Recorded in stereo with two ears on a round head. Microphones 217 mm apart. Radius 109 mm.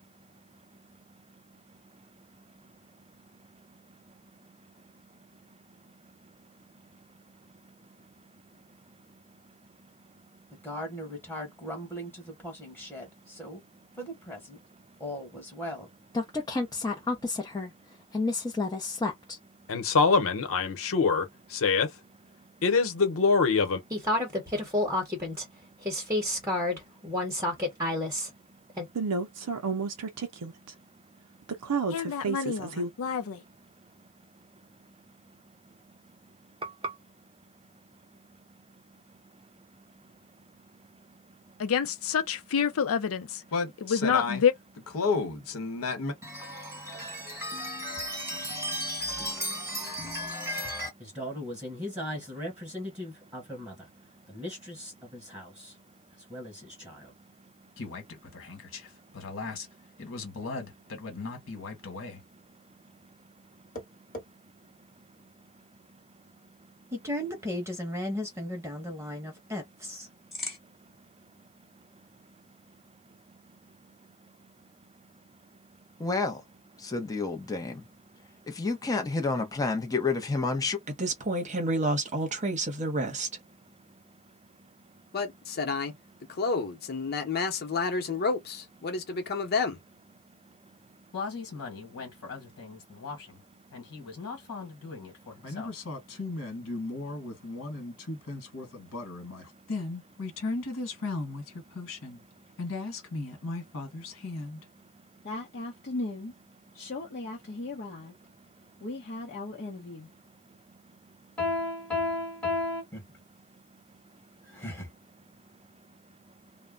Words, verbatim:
The gardener retired grumbling to the potting shed, so, for the present, all was well. Doctor Kemp sat opposite her, and Missus Levis slept. And Solomon, I am sure, saith, It is the glory of a... He thought of the pitiful occupant, his face scarred, one socket eyeless, and... The notes are almost articulate. The clouds Hand have faces as he... Lively. Against such fearful evidence, what it was said not I? The clothes and that... His daughter was in his eyes the representative of her mother, the mistress of his house, as well as his child. He wiped it with her handkerchief, but alas, it was blood that would not be wiped away. He turned the pages and ran his finger down the line of F's. Well, said the old dame, if you can't hit on a plan to get rid of him, I'm sure... At this point, Henry lost all trace of the rest. But, said I, the clothes and that mass of ladders and ropes, what is to become of them? Flossie's money went for other things than washing, and he was not fond of doing it for himself. I never saw two men do more with one and two pence worth of butter in my... Then return to this realm with your potion, and ask me at my father's hand. That afternoon, shortly after he arrived, we had our interview.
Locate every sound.
10.5 s a woman speaking: 5° left (ahead or behind), 1.2 m
16.1 s a woman speaking: 15° left (ahead or behind), 0.6 m
19.7 s a man speaking: 60° left (ahead or behind), 0.8 m
23.9 s a woman speaking: 15° right (ahead or behind), 1.1 m
28.9 s a woman speaking: 70° right (ahead or behind), 0.5 m
31.9 s a woman speaking: 60° left (ahead or behind), 0.5 m
36.6 s frying: 20° right (ahead or behind), 0.7 m
41.6 s a woman speaking: 60° left (ahead or behind), 0.6 m
43.5 s a man speaking: 65° left (ahead or behind), 1.3 m
46.2 s a chime: 15° right (ahead or behind), 1.7 m
51.0 s a man speaking: 15° right (ahead or behind), 1.5 m
57.8 s a man speaking: 55° left (ahead or behind), 1.4 m
63.8 s tapping: 35° left (ahead or behind), 1.1 m
66.9 s a woman speaking: 10° right (ahead or behind), 0.7 m
70.3 s a crack: centre (ahead or behind), 1.3 m
76.0 s a man speaking: 15° left (ahead or behind), 0.7 m
80.9 s a woman speaking: 30° right (ahead or behind), 0.9 m
85.1 s a man speaking: 40° left (ahead or behind), 0.8 m
91.1 s a woman speaking: 50° left (ahead or behind), 1.4 m
95.4 s a man speaking: 55° left (ahead or behind), 1.5 m
99.7 s a woman speaking: 60° left (ahead or behind), 1.5 m
105.2 s a woman speaking: 40° left (ahead or behind), 0.8 m
111.4 s a piano: 5° left (ahead or behind), 1.4 m
112.9 s laughter: 5° left (ahead or behind), 1.2 m